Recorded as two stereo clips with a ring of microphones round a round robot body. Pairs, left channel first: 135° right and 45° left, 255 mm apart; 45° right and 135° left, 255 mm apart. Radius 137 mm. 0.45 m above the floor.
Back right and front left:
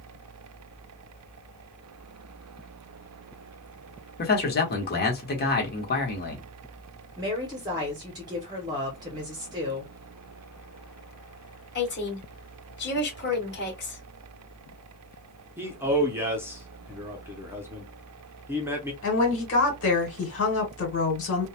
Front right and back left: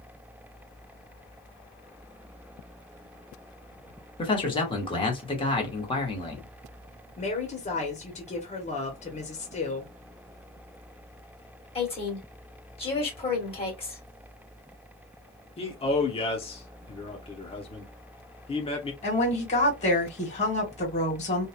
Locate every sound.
4.2 s a man speaking: 105° right, 1.3 m
7.2 s a woman speaking: 10° right, 1.0 m
11.8 s a woman speaking: 105° right, 2.0 m
15.6 s a man speaking: 20° right, 0.8 m
19.0 s a woman speaking: 105° right, 1.8 m